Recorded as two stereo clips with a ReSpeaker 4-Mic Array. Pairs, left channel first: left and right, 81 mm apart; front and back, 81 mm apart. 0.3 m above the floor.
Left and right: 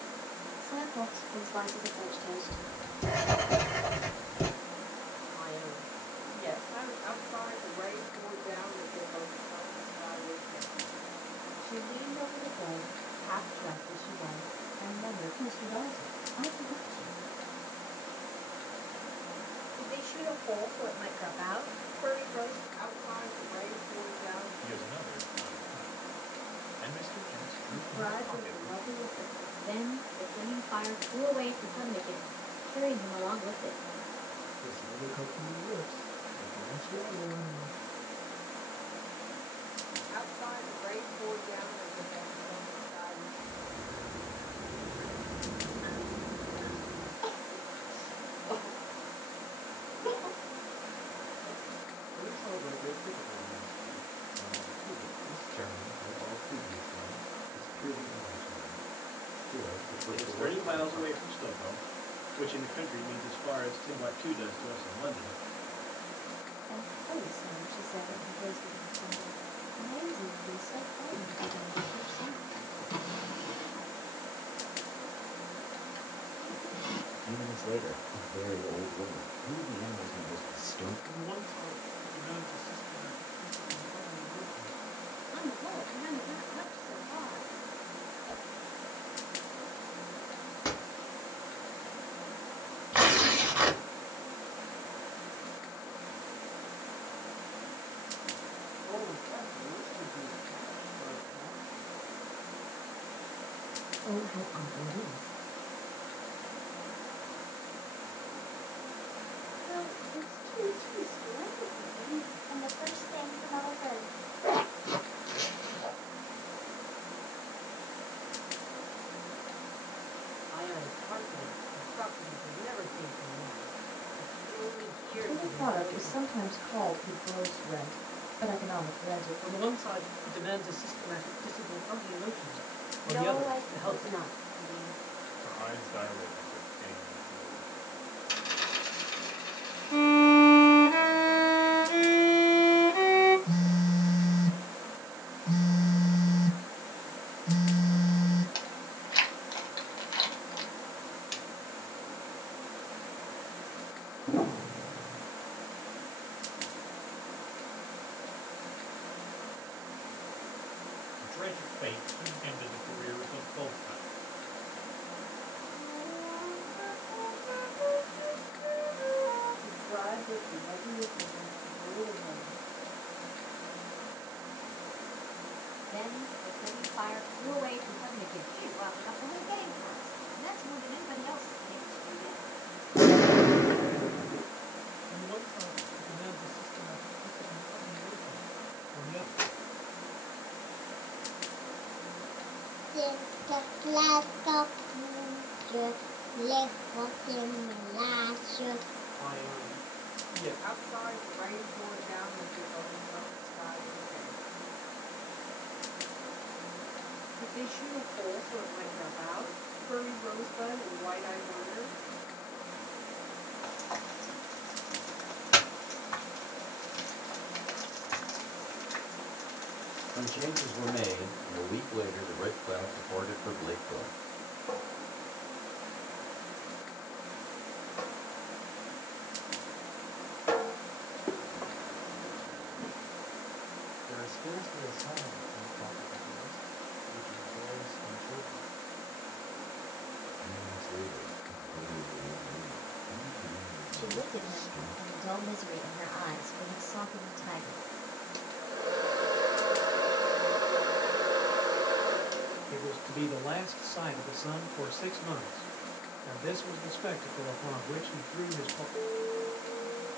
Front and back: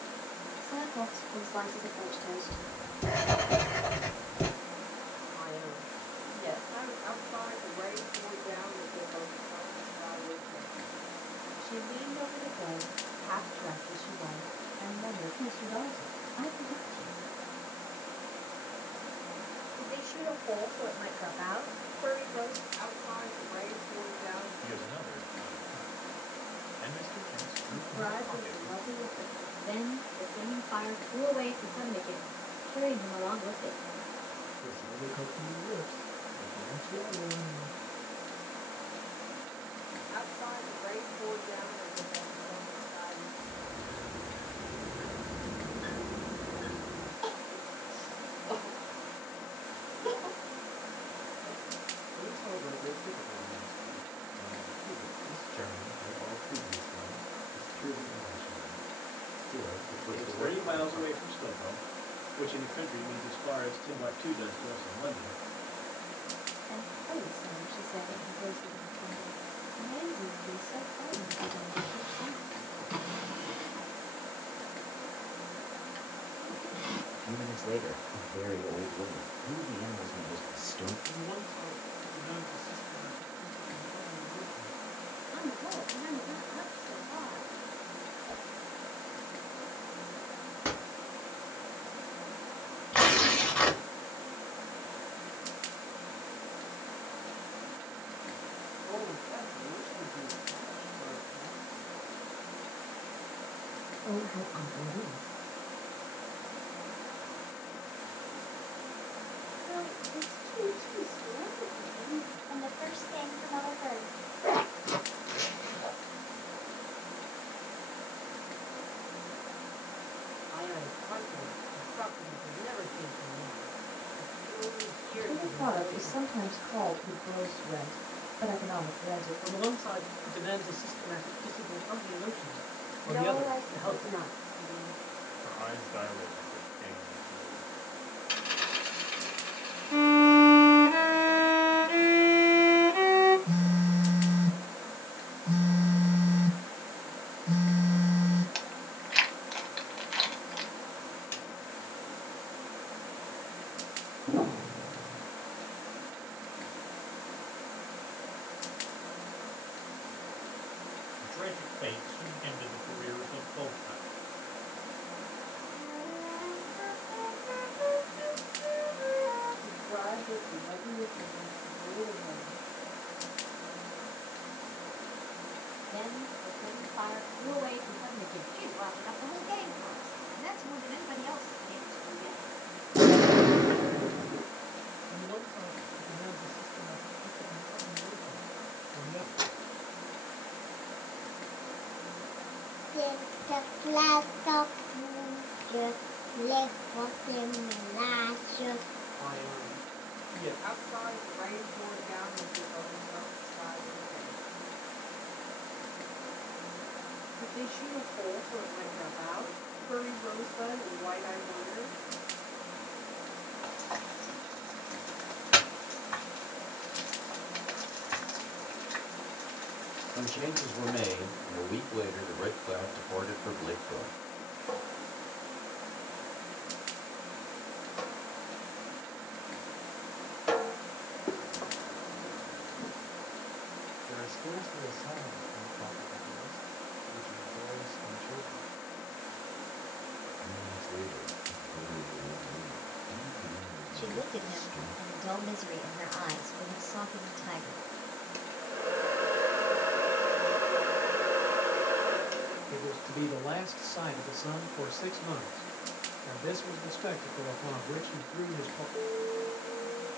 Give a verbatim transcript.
Serve hot on slices of French toast. Fire. Yes, I was outside, away, forward, down, as they both started to fly away quickly. She leaned over the bed, half dressed as she was, and wondered, Mister Dalton, I forgot you. Did they shoot a hole so it might drop out? Queried Rose. Outside, away, forward, down. Here's another uncut. And Mister Jenks drew from his pocket. Lovely with it. Then the flaming fire flew away from Thumbikin, carrying him along with it. This little cup to your lips. If you don't swallow any. Outside, the rain poured down as if at the open sky. There is, however, a great difficulty in this fight, and all the to it. This journey, like all previous ones, is purely imaginary. Still, it is thirty miles away from Stockholm, which in the country means as far as Timbuktu does to us in London. And, oh, sir, she said, and her voice began to tremble, Maisie will be so frightened if you don't get here soon. A few minutes later, a very old woman, who of the animals may most be stoked? On one side, I could manage a systematic piece of anatomy and movement. On the whole, I manage not much so far. Oh, that's worse than being catched, cried Pat. Oh, how awful it is. Well, it's too, too splendid for anything. And the first thing her mother heard. I am confident that Socrates would never think him mad. If he could only hear... The total product is sometimes called the gross rent, but economic rent is... On the one side, it demands a systematic discipline of the emotions. On no, the other, I suppose not, Sabine. Her eyes dilated with pain and fear. A tragic fate soon ended the careers of both men. His bride looked as lovely as ever, veiled in red. Then the flaming fire flew away to heaven again. He has wound up the whole gang for us, and that's more than anybody else has been able to do yet. On the one side, it demands a systematic discipline of the emotions. On the other... It's the last October, les troisième lâche. I, um, yes. Outside, the rain poured down as if over some skyward day. Did they shoot a hole so it might drop out? Queried Rosebud in wide-eyed wonder. Some changes were made, and a week later the Red Cloud departed for Blakeville. There is scarcely a sound between tropical gales, which are joyous and cheering. A few minutes later, a very old woman, who of the animals she looked at him, stoked? And the dull misery in her eyes would have softened a tiger. It was to be the last sight of the sun for six months, and this was the spectacle upon which he threw his...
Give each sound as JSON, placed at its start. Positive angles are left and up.
{"t": 0.6, "sound": "a woman speaking", "azimuth_deg": -40, "distance_m": 1.2}
{"t": 2.5, "sound": "writing", "azimuth_deg": 60, "distance_m": 1.6}
{"t": 5.3, "sound": "a man speaking", "azimuth_deg": 140, "distance_m": 2.0}
{"t": 7.0, "sound": "a woman speaking", "azimuth_deg": 150, "distance_m": 1.8}
{"t": 11.6, "sound": "a woman speaking", "azimuth_deg": 105, "distance_m": 1.1}
{"t": 15.4, "sound": "a woman speaking", "azimuth_deg": 55, "distance_m": 1.6}
{"t": 19.8, "sound": "a woman speaking", "azimuth_deg": -160, "distance_m": 1.0}
{"t": 22.8, "sound": "a woman speaking", "azimuth_deg": 95, "distance_m": 2.5}
{"t": 24.6, "sound": "a man speaking", "azimuth_deg": 30, "distance_m": 0.9}
{"t": 27.7, "sound": "a woman speaking", "azimuth_deg": 80, "distance_m": 1.2}
{"t": 29.6, "sound": "a woman speaking", "azimuth_deg": -35, "distance_m": 1.6}
{"t": 34.6, "sound": "a man speaking", "azimuth_deg": -150, "distance_m": 1.3}
{"t": 40.1, "sound": "a woman speaking", "azimuth_deg": 40, "distance_m": 1.6}
{"t": 43.4, "sound": "a sliding door", "azimuth_deg": -85, "distance_m": 0.7}
{"t": 47.2, "sound": "crying", "azimuth_deg": 95, "distance_m": 2.0}
{"t": 52.2, "sound": "a man speaking", "azimuth_deg": 150, "distance_m": 1.5}
{"t": 55.2, "sound": "a man speaking", "azimuth_deg": -60, "distance_m": 1.2}
{"t": 60.1, "sound": "a man speaking", "azimuth_deg": 15, "distance_m": 1.4}
{"t": 66.7, "sound": "a woman speaking", "azimuth_deg": 65, "distance_m": 1.4}
{"t": 71.4, "sound": "a drawer", "azimuth_deg": 110, "distance_m": 1.1}
{"t": 77.1, "sound": "a man speaking", "azimuth_deg": 95, "distance_m": 1.5}
{"t": 81.0, "sound": "a man speaking", "azimuth_deg": 25, "distance_m": 1.6}
{"t": 85.3, "sound": "a woman speaking", "azimuth_deg": 160, "distance_m": 0.9}
{"t": 88.3, "sound": "a whoosh", "azimuth_deg": 175, "distance_m": 0.8}
{"t": 90.7, "sound": "a door slam", "azimuth_deg": 125, "distance_m": 1.3}
{"t": 92.9, "sound": "tearing paper", "azimuth_deg": -55, "distance_m": 1.0}
{"t": 98.8, "sound": "a woman speaking", "azimuth_deg": -105, "distance_m": 1.3}
{"t": 104.0, "sound": "a woman speaking", "azimuth_deg": 45, "distance_m": 1.0}
{"t": 109.7, "sound": "a woman speaking", "azimuth_deg": 135, "distance_m": 1.4}
{"t": 112.5, "sound": "a woman speaking", "azimuth_deg": 95, "distance_m": 2.0}
{"t": 114.4, "sound": "a zipper", "azimuth_deg": 50, "distance_m": 1.3}
{"t": 120.5, "sound": "a man speaking", "azimuth_deg": -130, "distance_m": 0.9}
{"t": 125.1, "sound": "a woman speaking", "azimuth_deg": 140, "distance_m": 1.9}
{"t": 129.4, "sound": "a man speaking", "azimuth_deg": -40, "distance_m": 1.0}
{"t": 133.1, "sound": "a woman speaking", "azimuth_deg": 160, "distance_m": 1.6}
{"t": 135.4, "sound": "a man speaking", "azimuth_deg": 65, "distance_m": 1.0}
{"t": 138.3, "sound": "a dropped coin", "azimuth_deg": 110, "distance_m": 1.6}
{"t": 139.9, "sound": "a violin", "azimuth_deg": 120, "distance_m": 0.8}
{"t": 143.5, "sound": "a phone buzzing", "azimuth_deg": 110, "distance_m": 0.8}
{"t": 148.6, "sound": "chewing", "azimuth_deg": 85, "distance_m": 0.8}
{"t": 151.3, "sound": "a snare drum", "azimuth_deg": 0, "distance_m": 0.6}
{"t": 154.3, "sound": "a piano", "azimuth_deg": 135, "distance_m": 0.7}
{"t": 161.2, "sound": "a man speaking", "azimuth_deg": 100, "distance_m": 1.6}
{"t": 165.8, "sound": "a flute", "azimuth_deg": 95, "distance_m": 2.0}
{"t": 169.6, "sound": "a woman speaking", "azimuth_deg": 5, "distance_m": 1.7}
{"t": 175.9, "sound": "a woman speaking", "azimuth_deg": 160, "distance_m": 1.5}
{"t": 178.5, "sound": "a woman speaking", "azimuth_deg": 105, "distance_m": 1.9}
{"t": 182.9, "sound": "an explosion", "azimuth_deg": 140, "distance_m": 0.7}
{"t": 185.1, "sound": "a man speaking", "azimuth_deg": -175, "distance_m": 1.0}
{"t": 189.4, "sound": "crumpling", "azimuth_deg": 155, "distance_m": 0.7}
{"t": 192.9, "sound": "singing", "azimuth_deg": -65, "distance_m": 0.5}
{"t": 199.2, "sound": "a man speaking", "azimuth_deg": 140, "distance_m": 1.3}
{"t": 200.6, "sound": "a woman speaking", "azimuth_deg": 80, "distance_m": 2.0}
{"t": 207.4, "sound": "a woman speaking", "azimuth_deg": -40, "distance_m": 1.2}
{"t": 213.6, "sound": "frying", "azimuth_deg": 115, "distance_m": 1.8}
{"t": 220.2, "sound": "a man speaking", "azimuth_deg": 90, "distance_m": 2.0}
{"t": 224.7, "sound": "a cupboard door", "azimuth_deg": 80, "distance_m": 0.9}
{"t": 231.3, "sound": "running footsteps", "azimuth_deg": 15, "distance_m": 1.2}
{"t": 234.1, "sound": "a man speaking", "azimuth_deg": 85, "distance_m": 2.0}
{"t": 240.3, "sound": "a man speaking", "azimuth_deg": -95, "distance_m": 0.9}
{"t": 243.9, "sound": "a woman speaking", "azimuth_deg": 95, "distance_m": 1.0}
{"t": 248.3, "sound": "a hair dryer", "azimuth_deg": -120, "distance_m": 0.6}
{"t": 252.7, "sound": "a man speaking", "azimuth_deg": 35, "distance_m": 1.4}
{"t": 258.9, "sound": "an alarm", "azimuth_deg": 50, "distance_m": 0.9}